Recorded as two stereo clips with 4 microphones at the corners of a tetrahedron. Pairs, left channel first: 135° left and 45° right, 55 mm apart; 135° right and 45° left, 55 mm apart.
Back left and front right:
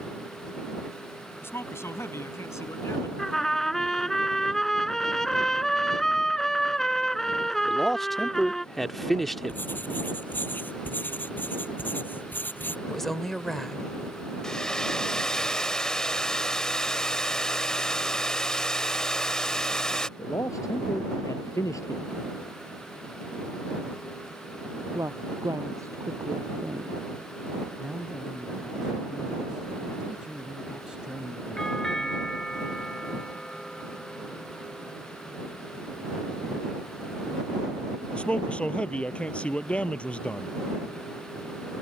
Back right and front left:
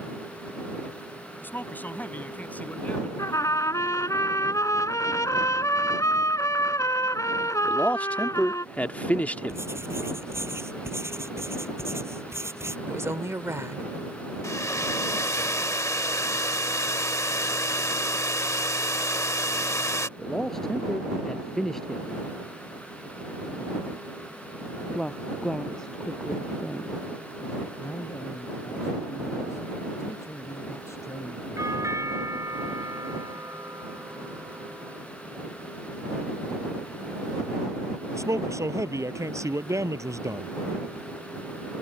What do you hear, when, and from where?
1.4 s a man speaking: 175° left; by 3.1 s 165° left
3.2 s a trumpet: 140° right
7.7 s a man speaking: 140° right
9.5 s writing: 85° left
12.9 s a woman speaking: 50° left
14.4 s a hair dryer: 145° right
20.2 s a man speaking: 145° left
24.9 s a woman speaking: 55° right
27.8 s a man speaking: 120° right
31.6 s a doorbell: 55° left
38.1 s a man speaking: 70° left